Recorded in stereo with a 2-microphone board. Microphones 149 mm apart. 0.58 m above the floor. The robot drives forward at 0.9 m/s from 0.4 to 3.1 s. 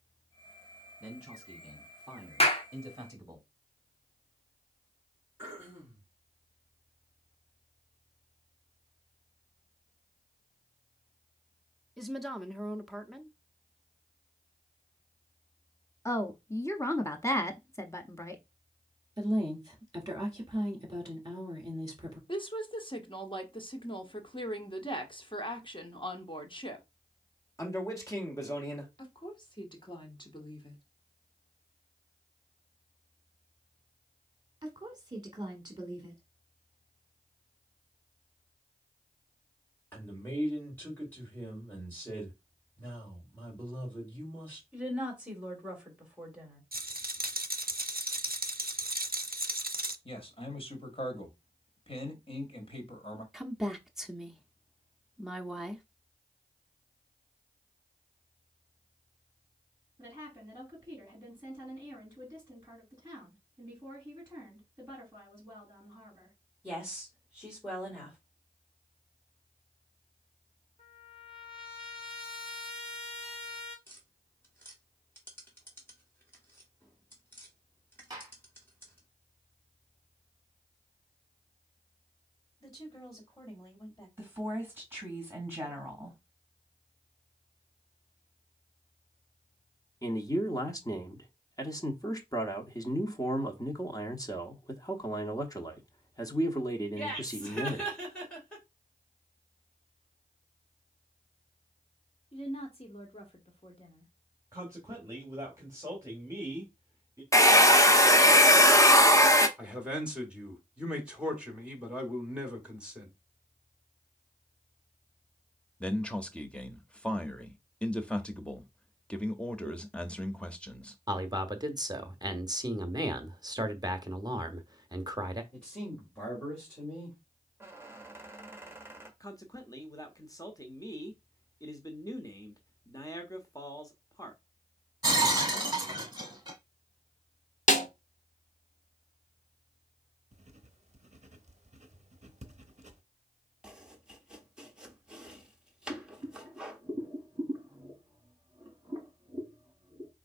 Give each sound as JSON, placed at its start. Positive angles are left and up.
{"t": 1.0, "sound": "a man speaking", "side_deg": -10, "distance_m": 2.5}
{"t": 2.4, "sound": "a clap", "side_deg": 40, "distance_m": 0.8}
{"t": 5.4, "sound": "throat clearing", "side_deg": -20, "distance_m": 3.0}
{"t": 12.0, "sound": "a woman speaking", "side_deg": 0, "distance_m": 0.6}
{"t": 16.1, "sound": "a woman speaking", "side_deg": 20, "distance_m": 0.8}
{"t": 19.2, "sound": "a woman speaking", "side_deg": -25, "distance_m": 2.0}
{"t": 22.3, "sound": "a woman speaking", "side_deg": 30, "distance_m": 0.9}
{"t": 27.6, "sound": "a man speaking", "side_deg": 20, "distance_m": 1.8}
{"t": 29.0, "sound": "a woman speaking", "side_deg": 30, "distance_m": 1.5}
{"t": 34.6, "sound": "a woman speaking", "side_deg": -25, "distance_m": 1.2}
{"t": 39.9, "sound": "a man speaking", "side_deg": 10, "distance_m": 3.0}
{"t": 44.7, "sound": "a woman speaking", "side_deg": -5, "distance_m": 1.8}
{"t": 46.7, "sound": "a rattle", "side_deg": -70, "distance_m": 0.5}
{"t": 50.0, "sound": "a man speaking", "side_deg": 35, "distance_m": 1.2}
{"t": 53.3, "sound": "a woman speaking", "side_deg": -5, "distance_m": 0.7}
{"t": 60.0, "sound": "a woman speaking", "side_deg": -20, "distance_m": 3.0}
{"t": 66.6, "sound": "a woman speaking", "side_deg": -5, "distance_m": 2.5}
{"t": 70.8, "sound": "a trumpet", "side_deg": 35, "distance_m": 1.3}
{"t": 73.9, "sound": "tapping", "side_deg": 15, "distance_m": 1.9}
{"t": 78.1, "sound": "a gunshot", "side_deg": -25, "distance_m": 1.5}
{"t": 82.6, "sound": "a woman speaking", "side_deg": 20, "distance_m": 2.0}
{"t": 84.2, "sound": "a woman speaking", "side_deg": -10, "distance_m": 3.0}
{"t": 90.0, "sound": "a man speaking", "side_deg": 20, "distance_m": 0.9}
{"t": 97.0, "sound": "laughter", "side_deg": 5, "distance_m": 2.5}
{"t": 102.3, "sound": "a woman speaking", "side_deg": 40, "distance_m": 0.9}
{"t": 104.5, "sound": "a man speaking", "side_deg": -20, "distance_m": 1.5}
{"t": 107.3, "sound": "a hair dryer", "side_deg": 20, "distance_m": 0.7}
{"t": 109.6, "sound": "a man speaking", "side_deg": -5, "distance_m": 1.5}
{"t": 115.8, "sound": "a man speaking", "side_deg": 5, "distance_m": 0.6}
{"t": 121.1, "sound": "a man speaking", "side_deg": -25, "distance_m": 0.7}
{"t": 125.5, "sound": "a man speaking", "side_deg": 5, "distance_m": 2.0}
{"t": 127.6, "sound": "a squeak", "side_deg": -15, "distance_m": 1.1}
{"t": 129.2, "sound": "a man speaking", "side_deg": 20, "distance_m": 0.7}
{"t": 135.0, "sound": "breaking glass", "side_deg": -25, "distance_m": 0.8}
{"t": 137.7, "sound": "a snare drum", "side_deg": 50, "distance_m": 0.6}
{"t": 140.3, "sound": "writing", "side_deg": -45, "distance_m": 0.7}
{"t": 143.6, "sound": "chopping", "side_deg": -5, "distance_m": 0.8}
{"t": 145.9, "sound": "boiling", "side_deg": -25, "distance_m": 2.0}